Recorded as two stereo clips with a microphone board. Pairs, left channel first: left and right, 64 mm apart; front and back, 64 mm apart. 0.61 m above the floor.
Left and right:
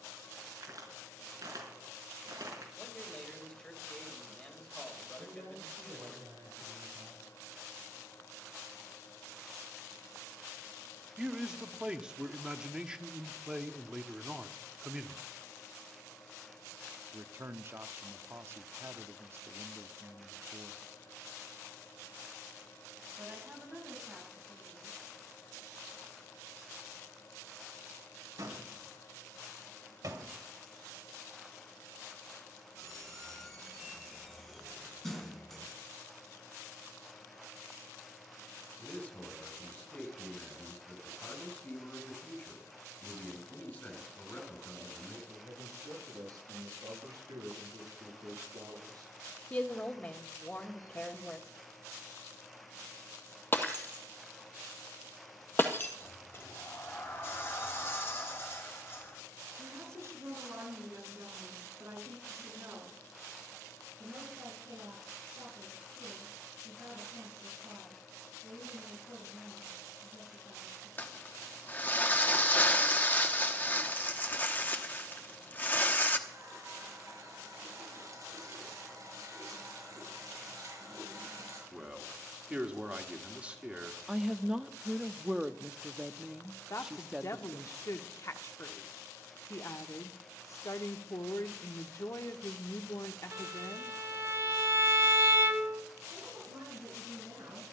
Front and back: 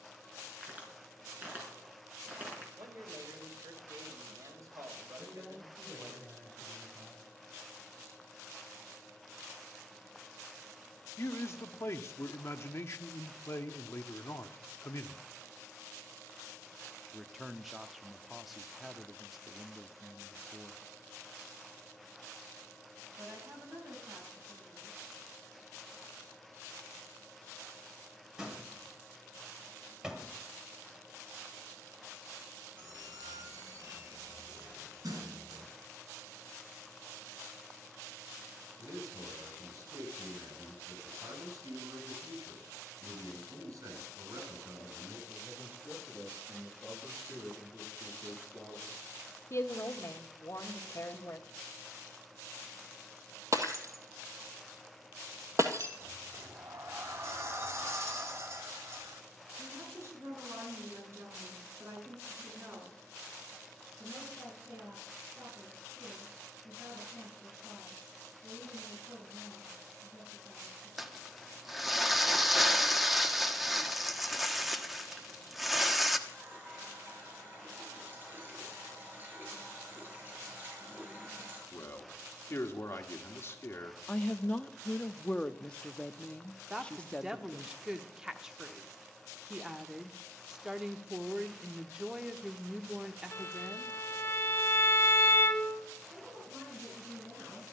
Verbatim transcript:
One year later, the church gave me and the call, Brother Goodman. Here is the place where imagination in play and later in art come in. Return shots from the posse pattered against the window frame of the door. But I have another task for you. This photo is quickly evidence that the tiny steamer of the future will be in any sense a replica of the myth that constructed us from the sulfur spirit in which we first swallowed. He is an old man, worn with care and work. Perhaps this will alarm you, young gentlemen, but I think you should know. The notified chaos stoppers is, without a chance to reply, or even a recorded now, to justify themselves. Here's where I give him a scare. I have not heard a word, Mister Redmayne. That's she a said devilish good catchphrase, he added, starting forward in the joy of his newborn epigram.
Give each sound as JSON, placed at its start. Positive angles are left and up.
{"t": 0.6, "sound": "a crack", "azimuth_deg": -115, "distance_m": 5.0}
{"t": 2.8, "sound": "a man speaking", "azimuth_deg": 165, "distance_m": 3.5}
{"t": 5.2, "sound": "a man speaking", "azimuth_deg": -100, "distance_m": 8.5}
{"t": 11.2, "sound": "a man speaking", "azimuth_deg": -20, "distance_m": 0.9}
{"t": 17.1, "sound": "a man speaking", "azimuth_deg": -95, "distance_m": 0.8}
{"t": 23.2, "sound": "a woman speaking", "azimuth_deg": -150, "distance_m": 5.0}
{"t": 28.4, "sound": "a door slam", "azimuth_deg": -100, "distance_m": 2.0}
{"t": 32.8, "sound": "a squeak", "azimuth_deg": 175, "distance_m": 3.5}
{"t": 38.8, "sound": "a man speaking", "azimuth_deg": 155, "distance_m": 5.0}
{"t": 45.3, "sound": "a man speaking", "azimuth_deg": -110, "distance_m": 8.5}
{"t": 49.5, "sound": "a woman speaking", "azimuth_deg": 25, "distance_m": 1.6}
{"t": 53.5, "sound": "breaking glass", "azimuth_deg": 145, "distance_m": 1.6}
{"t": 56.0, "sound": "a sliding door", "azimuth_deg": 140, "distance_m": 2.0}
{"t": 59.6, "sound": "a woman speaking", "azimuth_deg": -135, "distance_m": 6.0}
{"t": 64.0, "sound": "a woman speaking", "azimuth_deg": -120, "distance_m": 8.5}
{"t": 71.0, "sound": "crumpling", "azimuth_deg": 95, "distance_m": 1.1}
{"t": 76.3, "sound": "a running tap", "azimuth_deg": -120, "distance_m": 7.0}
{"t": 81.7, "sound": "a man speaking", "azimuth_deg": -25, "distance_m": 1.6}
{"t": 84.1, "sound": "a woman speaking", "azimuth_deg": -30, "distance_m": 0.5}
{"t": 86.7, "sound": "a woman speaking", "azimuth_deg": 100, "distance_m": 1.0}
{"t": 93.3, "sound": "a violin", "azimuth_deg": -50, "distance_m": 2.0}
{"t": 96.1, "sound": "a woman speaking", "azimuth_deg": -115, "distance_m": 5.5}